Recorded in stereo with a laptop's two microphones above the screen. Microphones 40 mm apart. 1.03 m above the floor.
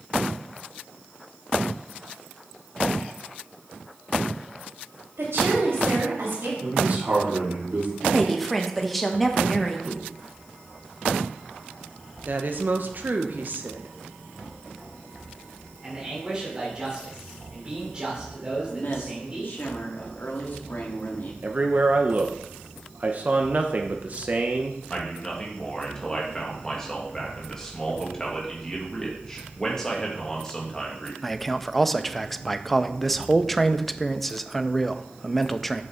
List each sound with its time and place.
5.2 s a woman speaking: 85° right, 4.5 m
6.6 s a man speaking: 55° right (ahead or behind), 2.5 m
8.0 s a woman speaking: 5° left (ahead or behind), 0.9 m
12.2 s a woman speaking: 45° right (ahead or behind), 0.9 m
15.8 s a man speaking: 25° right (ahead or behind), 3.5 m
18.7 s a man speaking: 60° left (ahead or behind), 2.0 m
21.4 s a man speaking: 40° right (ahead or behind), 0.8 m
24.9 s a man speaking: 15° left (ahead or behind), 1.7 m
31.2 s a man speaking: 5° left (ahead or behind), 0.7 m